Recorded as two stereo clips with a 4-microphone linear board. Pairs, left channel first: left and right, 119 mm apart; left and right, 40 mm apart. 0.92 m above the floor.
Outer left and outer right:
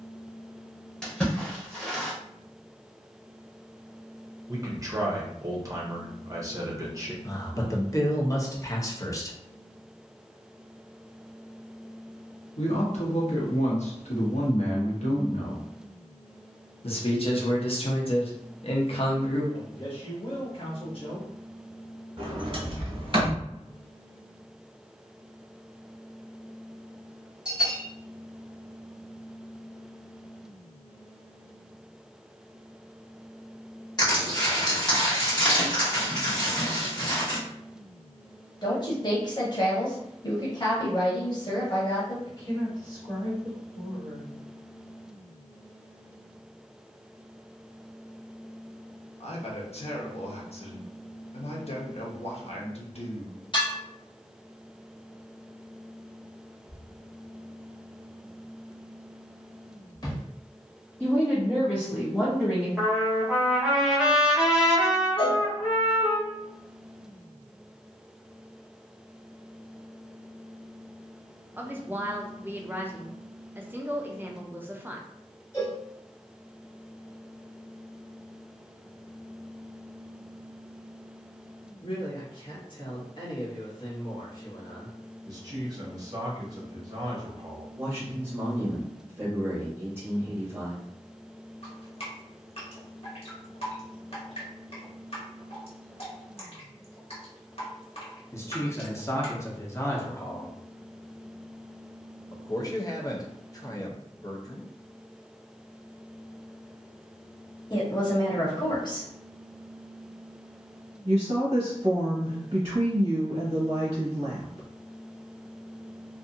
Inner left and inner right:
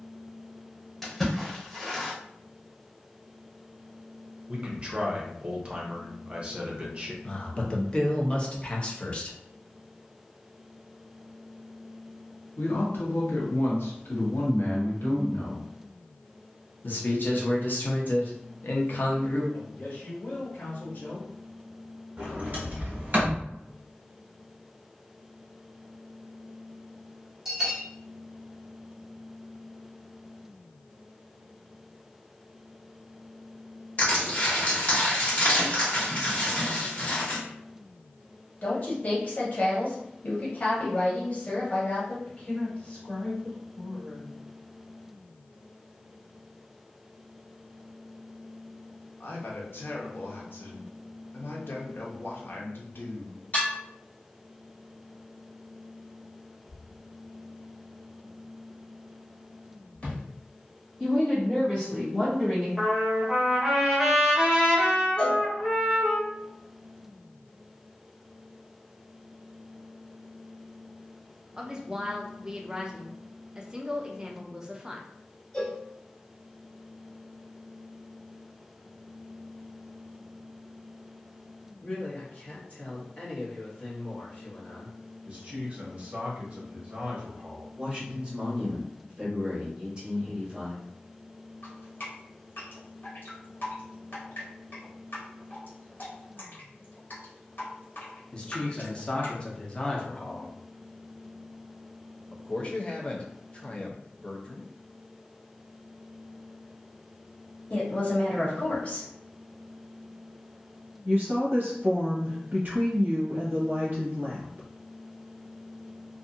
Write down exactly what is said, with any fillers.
We can try, old-timer, I said a bit sh- Ah, but the bill must pass first. We ought to look at once to the one man we don't know. The speeches were disjointed, incongruous. Yes, you will, Counsel Joe. Don't you think, said Traddles, you could copy writings, sir, if I got them? I cannot describe the horror. I've had a terrible accident, and I don't know what I'm to do. He waited nervously, wondering if... Of this wild, weird writing, a single example will suffice. Really, I can't tell any of you a thing more, she went on. His cheeks and the sockets of his eyes were hollow. Washington's Monument, February eighteen eighty-five. His cheeks and the sockets of his eyes were hollow. Of course you haven't, triumphed Bertram. It was a matter of course. You saw this form between you and the lighted lamp.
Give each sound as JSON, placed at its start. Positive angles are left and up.
{"t": 1.0, "sound": "a splash", "side_deg": 5, "distance_m": 0.9}
{"t": 4.5, "sound": "a man speaking", "side_deg": -30, "distance_m": 0.7}
{"t": 7.2, "sound": "a man speaking", "side_deg": 25, "distance_m": 0.7}
{"t": 12.6, "sound": "a man speaking", "side_deg": 70, "distance_m": 1.0}
{"t": 16.8, "sound": "a man speaking", "side_deg": 55, "distance_m": 0.8}
{"t": 19.5, "sound": "a man speaking", "side_deg": 55, "distance_m": 1.4}
{"t": 22.2, "sound": "a sliding door", "side_deg": -45, "distance_m": 1.0}
{"t": 27.4, "sound": "a bell", "side_deg": -10, "distance_m": 1.2}
{"t": 34.0, "sound": "crushing", "side_deg": 35, "distance_m": 1.5}
{"t": 38.6, "sound": "a woman speaking", "side_deg": 35, "distance_m": 1.0}
{"t": 42.3, "sound": "a woman speaking", "side_deg": 30, "distance_m": 1.7}
{"t": 49.2, "sound": "a man speaking", "side_deg": 60, "distance_m": 0.7}
{"t": 53.5, "sound": "dishes clattering", "side_deg": 45, "distance_m": 1.3}
{"t": 56.7, "sound": "a thud", "side_deg": 35, "distance_m": 1.1}
{"t": 61.0, "sound": "a woman speaking", "side_deg": 15, "distance_m": 0.7}
{"t": 62.8, "sound": "a trumpet", "side_deg": -5, "distance_m": 0.9}
{"t": 65.2, "sound": "a cowbell", "side_deg": 40, "distance_m": 1.6}
{"t": 71.6, "sound": "a woman speaking", "side_deg": -15, "distance_m": 0.5}
{"t": 75.5, "sound": "a cowbell", "side_deg": 25, "distance_m": 1.5}
{"t": 81.8, "sound": "a man speaking", "side_deg": 40, "distance_m": 1.3}
{"t": 85.2, "sound": "a man speaking", "side_deg": -35, "distance_m": 1.1}
{"t": 87.8, "sound": "a man speaking", "side_deg": -20, "distance_m": 1.4}
{"t": 91.6, "sound": "dripping", "side_deg": 55, "distance_m": 1.1}
{"t": 98.3, "sound": "a man speaking", "side_deg": 25, "distance_m": 0.7}
{"t": 102.3, "sound": "a man speaking", "side_deg": 30, "distance_m": 0.6}
{"t": 107.7, "sound": "a woman speaking", "side_deg": 40, "distance_m": 1.3}
{"t": 111.0, "sound": "a woman speaking", "side_deg": -40, "distance_m": 0.9}